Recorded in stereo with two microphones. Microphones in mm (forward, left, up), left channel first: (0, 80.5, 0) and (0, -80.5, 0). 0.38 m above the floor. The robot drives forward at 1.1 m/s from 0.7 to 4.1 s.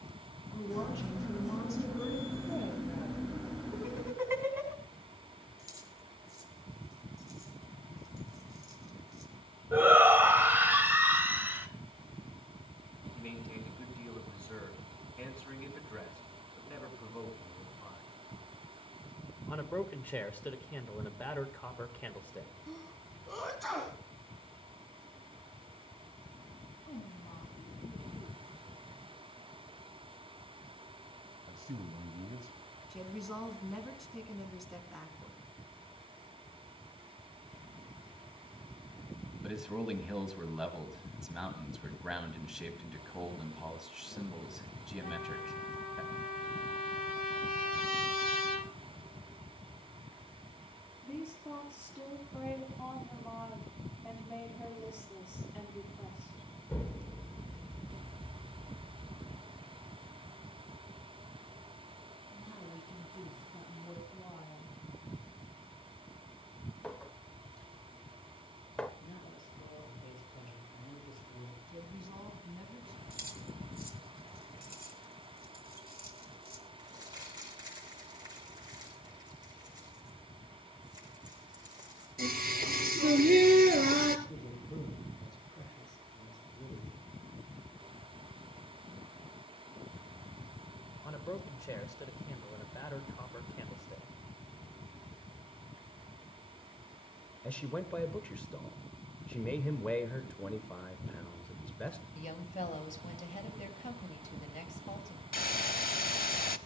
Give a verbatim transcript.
We're watching her mom's birthday. He maintained a good deal of reserve, answering if addressed, but never provoking a reply. On a broken chair stood a candle in a battered copper candlestick. I see what one means. She had resolved never to take another step backward. But its rolling hills were leveled, its mountains were ground and shaped into cold and polished symbols, geometric. These thoughts still preyed upon her mind and made her listless and depressed. Now we can do something worthwhile. Now let's throw out face pleasure and move this group. She had resolved never to. So here I was a boon as precious as liberty. On a broken chair stood a candle in a battered copper candlestick. As she went by a butcher's stall, she made him weigh her twenty-five pounds of his best. The young fellows went ahead of their company to the next halting place.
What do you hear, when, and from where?
0.5 s a woman speaking: 25° left (ahead or behind), 5 m; by 3.4 s 15° left (ahead or behind), 7.5 m
3.7 s laughter: 15° right (ahead or behind), 4.5 m
5.6 s keys jangling: 25° right (ahead or behind), 3 m
9.7 s a shout: 15° right (ahead or behind), 1.6 m
13.1 s a man speaking: 10° left (ahead or behind), 5 m
19.5 s a man speaking: 10° left (ahead or behind), 1.3 m
22.7 s a sneeze: centre (ahead or behind), 3 m
26.9 s a woman speaking: 30° left (ahead or behind), 4 m
31.5 s a man speaking: 60° right (ahead or behind), 1.9 m
32.9 s a woman speaking: centre (ahead or behind), 3 m
39.4 s a man speaking: 5° right (ahead or behind), 2.5 m
45.0 s a trumpet: 65° left (ahead or behind), 5.5 m
51.0 s a woman speaking: 15° left (ahead or behind), 7 m
56.7 s an explosion: 10° left (ahead or behind), 1.4 m
62.3 s a woman speaking: 30° left (ahead or behind), 8.5 m
66.8 s a clink: 5° left (ahead or behind), 1.0 m
69.0 s a man speaking: 60° left (ahead or behind), 7 m
71.7 s a woman speaking: 35° right (ahead or behind), 3 m
73.1 s keys jangling: 70° right (ahead or behind), 3 m
76.8 s crumpling: 25° right (ahead or behind), 6 m
82.2 s singing: 70° right (ahead or behind), 1.6 m
84.3 s a man speaking: 25° left (ahead or behind), 6 m
91.0 s a man speaking: 20° left (ahead or behind), 1.3 m
97.4 s a man speaking: 10° left (ahead or behind), 1.1 m
102.2 s a woman speaking: 50° left (ahead or behind), 2 m
105.3 s a hiss: 70° left (ahead or behind), 0.6 m